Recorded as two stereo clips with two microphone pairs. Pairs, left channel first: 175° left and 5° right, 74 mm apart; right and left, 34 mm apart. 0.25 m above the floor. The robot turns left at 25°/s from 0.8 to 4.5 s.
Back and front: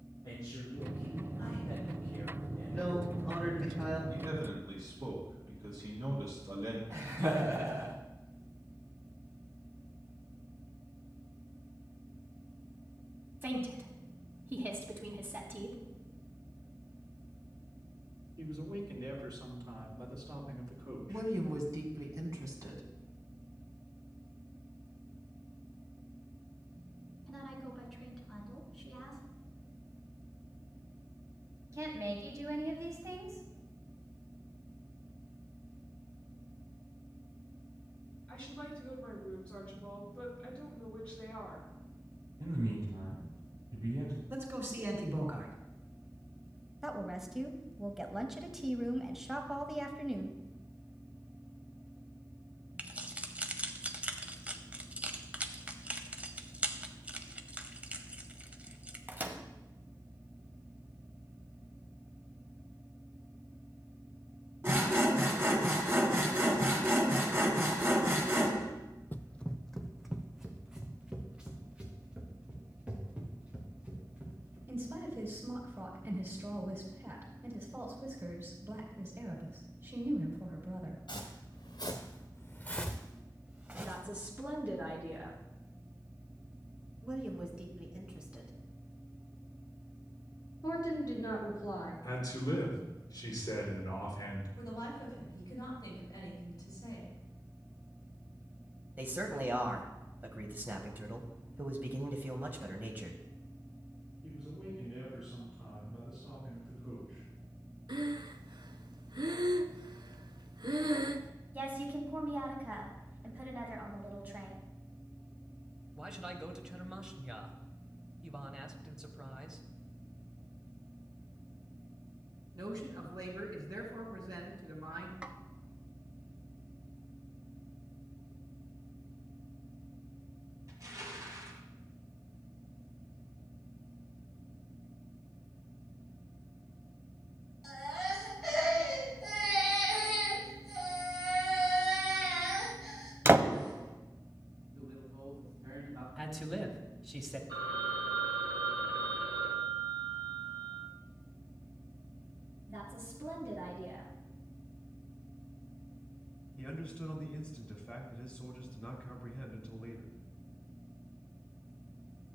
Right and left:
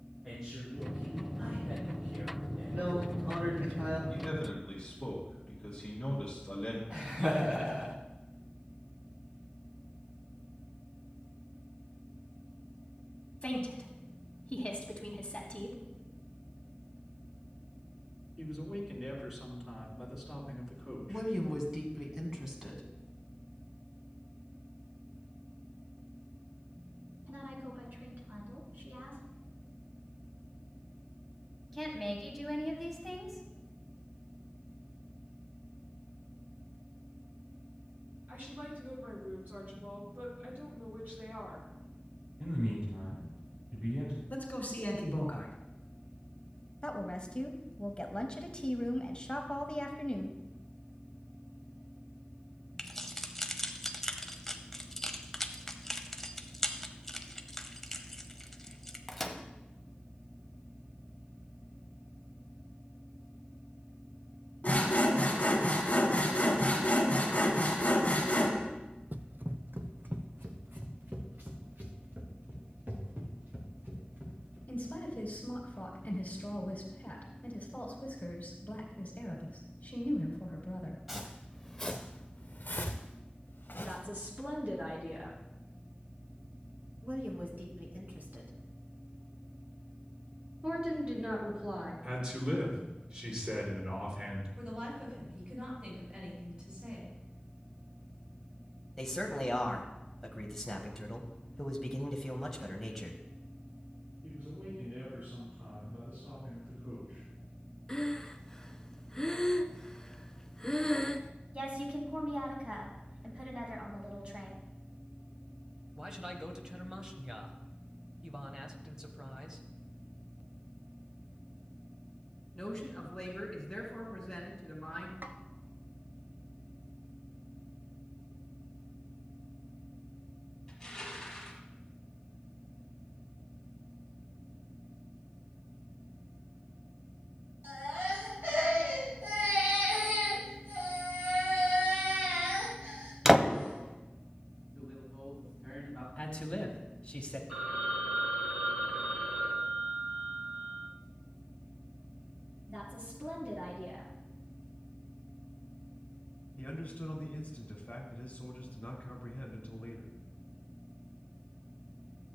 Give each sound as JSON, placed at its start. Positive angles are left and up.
{"t": 0.2, "sound": "a man speaking", "azimuth_deg": 175, "distance_m": 3.0}
{"t": 2.7, "sound": "a man speaking", "azimuth_deg": 110, "distance_m": 4.5}
{"t": 4.1, "sound": "a man speaking", "azimuth_deg": -15, "distance_m": 2.5}
{"t": 6.9, "sound": "laughter", "azimuth_deg": 35, "distance_m": 2.0}
{"t": 13.4, "sound": "a woman speaking", "azimuth_deg": -50, "distance_m": 1.9}
{"t": 18.4, "sound": "a man speaking", "azimuth_deg": 10, "distance_m": 3.5}
{"t": 21.1, "sound": "a woman speaking", "azimuth_deg": 20, "distance_m": 2.0}
{"t": 27.3, "sound": "a woman speaking", "azimuth_deg": 85, "distance_m": 3.0}
{"t": 31.7, "sound": "a woman speaking", "azimuth_deg": 0, "distance_m": 1.4}
{"t": 38.3, "sound": "a woman speaking", "azimuth_deg": 100, "distance_m": 4.0}
{"t": 42.4, "sound": "a man speaking", "azimuth_deg": 25, "distance_m": 5.0}
{"t": 44.3, "sound": "a man speaking", "azimuth_deg": -60, "distance_m": 2.5}
{"t": 46.8, "sound": "a woman speaking", "azimuth_deg": -85, "distance_m": 1.0}
{"t": 52.8, "sound": "keys jangling", "azimuth_deg": -25, "distance_m": 0.7}
{"t": 59.1, "sound": "a microwave", "azimuth_deg": -10, "distance_m": 0.8}
{"t": 64.6, "sound": "sawing", "azimuth_deg": -55, "distance_m": 1.7}
{"t": 69.1, "sound": "running footsteps", "azimuth_deg": 110, "distance_m": 0.5}
{"t": 74.7, "sound": "a woman speaking", "azimuth_deg": -60, "distance_m": 2.5}
{"t": 81.1, "sound": "footsteps", "azimuth_deg": 170, "distance_m": 1.9}
{"t": 83.8, "sound": "a woman speaking", "azimuth_deg": 60, "distance_m": 3.5}
{"t": 87.0, "sound": "a woman speaking", "azimuth_deg": 70, "distance_m": 2.5}
{"t": 90.6, "sound": "a woman speaking", "azimuth_deg": 135, "distance_m": 4.0}
{"t": 92.0, "sound": "a man speaking", "azimuth_deg": 140, "distance_m": 3.0}
{"t": 94.6, "sound": "a woman speaking", "azimuth_deg": 140, "distance_m": 5.5}
{"t": 99.0, "sound": "a man speaking", "azimuth_deg": -20, "distance_m": 1.0}
{"t": 104.2, "sound": "a man speaking", "azimuth_deg": 75, "distance_m": 4.0}
{"t": 107.9, "sound": "breathing", "azimuth_deg": -20, "distance_m": 0.5}
{"t": 111.5, "sound": "a woman speaking", "azimuth_deg": 50, "distance_m": 2.0}
{"t": 116.0, "sound": "a man speaking", "azimuth_deg": 60, "distance_m": 1.0}
{"t": 122.5, "sound": "a man speaking", "azimuth_deg": -15, "distance_m": 2.5}
{"t": 125.2, "sound": "a snare drum", "azimuth_deg": 70, "distance_m": 0.6}
{"t": 130.7, "sound": "crushing", "azimuth_deg": -20, "distance_m": 1.8}
{"t": 137.6, "sound": "a baby crying", "azimuth_deg": 85, "distance_m": 3.5}
{"t": 143.2, "sound": "a door slam", "azimuth_deg": 20, "distance_m": 0.7}
{"t": 144.8, "sound": "a man speaking", "azimuth_deg": 5, "distance_m": 4.0}
{"t": 146.2, "sound": "a man speaking", "azimuth_deg": -90, "distance_m": 1.2}
{"t": 147.5, "sound": "a phone ringing", "azimuth_deg": 20, "distance_m": 4.5}
{"t": 152.7, "sound": "a woman speaking", "azimuth_deg": 50, "distance_m": 4.0}
{"t": 156.6, "sound": "a man speaking", "azimuth_deg": -105, "distance_m": 1.4}